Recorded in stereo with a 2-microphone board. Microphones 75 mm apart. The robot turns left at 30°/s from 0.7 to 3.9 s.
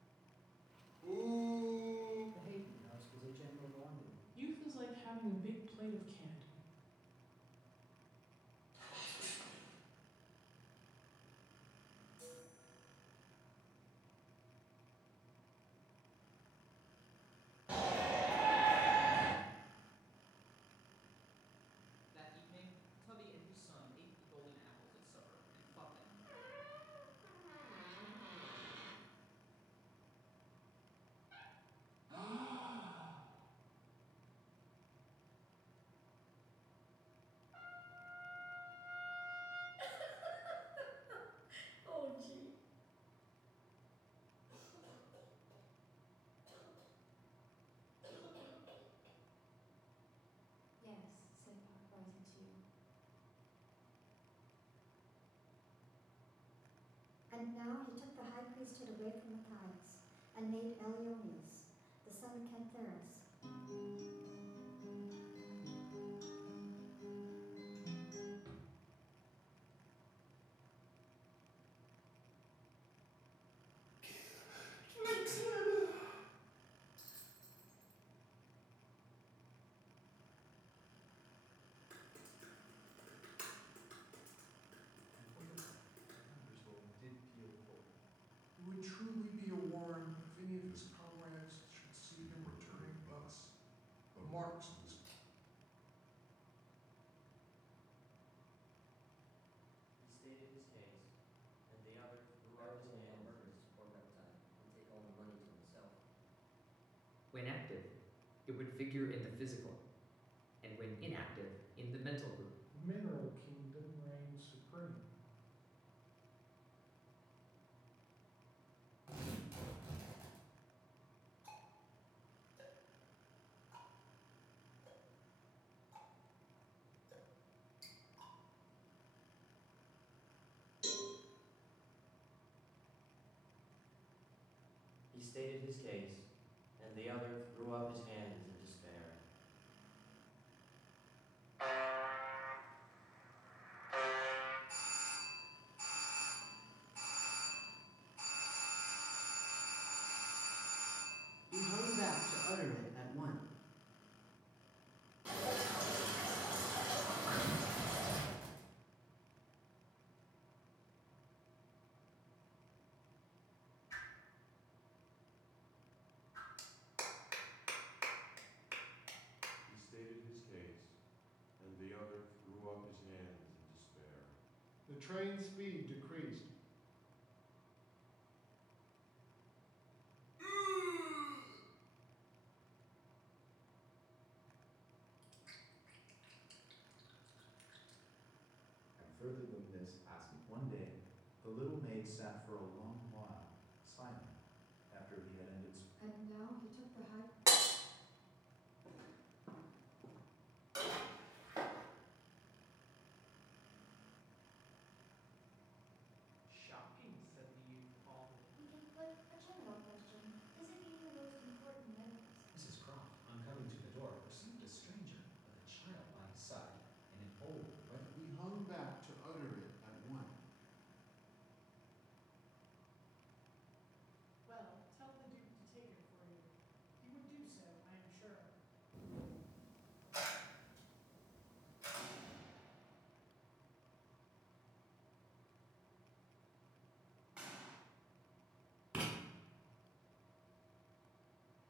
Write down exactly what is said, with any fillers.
Ooh. They hate me, because they generally wanted me. Youth is like having a big plate of candy. That evening, Tubby and his son ate the golden apples at supper and fought them. Oh, gee. Yes, said Puck, rising to you. And now he took the high priesthood away from Matthias and made Elioneus, the son of Cantheras. It would truly be a warrant if any of his comrades should see him returning thus. The marks of his... He stated his case, and the other grew out his hand. Murders or reptile and take all the money to himself. When active, it would figure in the physical, and when inactive, in the mental group. Mineral kingdom reigns supreme. He stated his case, and the other threw up his hands in despair. He hung back to utter it at one. Stated his case, and the other threw up his hands in despair. The train's speed decreased. And further than this, asked him one day, the little maid sat for a long while, silent, after he had ended. And now he took the high. Shocking, said the youth calmly. We can put a general question. Is it being the most important memories? Missus Croft, on coming to the door, perceived a stranger with a child by his side and an old weather. He hung back to utter it at one. Well, tell the Duke to take it for you. He would do so, I am sure.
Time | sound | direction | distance
1.0 | a shout | 75° right | 0.8 m
2.3 | a man speaking | 25° right (ahead or behind) | 0.8 m
4.3 | a woman speaking | 10° right (ahead or behind) | 0.9 m
8.7 | a sneeze | 20° left (ahead or behind) | 1.3 m
12.2 | a chime | 25° right (ahead or behind) | 2.0 m
17.7 | a shout | 15° right (ahead or behind) | 1.2 m
22.1 | a man speaking | 5° left (ahead or behind) | 0.8 m
26.2 | a squeak | 30° right (ahead or behind) | 1.3 m
32.1 | a gasp | 75° right (ahead or behind) | 0.7 m
37.5 | a trumpet | 5° right (ahead or behind) | 1.3 m
39.8 | a giggle | 20° right (ahead or behind) | 1.3 m
44.5 | a cough | 35° right (ahead or behind) | 1.7 m
50.8 | a woman speaking | 45° left (ahead or behind) | 1.0 m
57.3 | a woman speaking | 25° right (ahead or behind) | 0.8 m
63.4 | a guitar | 45° left (ahead or behind) | 1.0 m
68.5 | a drawer | 60° right (ahead or behind) | 0.6 m
74.0 | a sneeze | 20° left (ahead or behind) | 1.3 m
77.0 | a bell | 65° left (ahead or behind) | 1.1 m
81.9 | typing on a keyboard | 15° right (ahead or behind) | 1.7 m
85.2 | a man speaking | centre (ahead or behind) | 1.1 m
88.6 | a man speaking | 45° right (ahead or behind) | 1.4 m
95.0 | a camera shutter | 30° left (ahead or behind) | 1.4 m
100.0 | a man speaking | 40° left (ahead or behind) | 1.4 m
102.6 | a man speaking | 45° right (ahead or behind) | 1.8 m
107.3 | a man speaking | 5° right (ahead or behind) | 0.8 m
112.7 | a man speaking | 25° left (ahead or behind) | 0.8 m
119.1 | tearing paper | 30° right (ahead or behind) | 1.5 m
121.4 | ticking | 25° right (ahead or behind) | 1.2 m
127.8 | dripping | 5° right (ahead or behind) | 1.4 m
130.8 | a cowbell | 5° left (ahead or behind) | 1.8 m
135.1 | a man speaking | 15° right (ahead or behind) | 1.0 m
141.6 | a buzzer | centre (ahead or behind) | 0.6 m
144.7 | a doorbell | 20° left (ahead or behind) | 1.3 m
151.5 | a man speaking | 20° left (ahead or behind) | 0.8 m
155.2 | dripping | 20° right (ahead or behind) | 1.3 m
157.2 | tearing paper | 15° right (ahead or behind) | 0.9 m
163.9 | a whoosh | 40° left (ahead or behind) | 1.3 m
166.6 | a clap | 25° right (ahead or behind) | 1.0 m
169.7 | a man speaking | 20° left (ahead or behind) | 0.7 m
174.9 | a man speaking | 10° right (ahead or behind) | 0.9 m
180.4 | a scream | 20° left (ahead or behind) | 1.3 m
185.2 | chewing | 10° right (ahead or behind) | 0.7 m
189.0 | a man speaking | 45° right (ahead or behind) | 1.2 m
190.5 | a man speaking | 35° left (ahead or behind) | 1.1 m
196.0 | a woman speaking | 50° left (ahead or behind) | 1.4 m
197.5 | breaking glass | 40° right (ahead or behind) | 0.6 m
198.8 | footsteps | 25° right (ahead or behind) | 1.5 m
200.8 | dishes clattering | 55° right (ahead or behind) | 1.5 m
206.5 | a woman speaking | 40° right (ahead or behind) | 1.0 m
208.6 | a woman speaking | 45° right (ahead or behind) | 1.3 m
212.5 | a man speaking | 50° right (ahead or behind) | 1.6 m
218.2 | a man speaking | centre (ahead or behind) | 0.9 m
224.5 | a man speaking | 10° right (ahead or behind) | 0.9 m
228.9 | a camera shutter | 45° right (ahead or behind) | 1.4 m
232.0 | a pop | 15° right (ahead or behind) | 0.6 m
238.9 | writing | 15° right (ahead or behind) | 1.5 m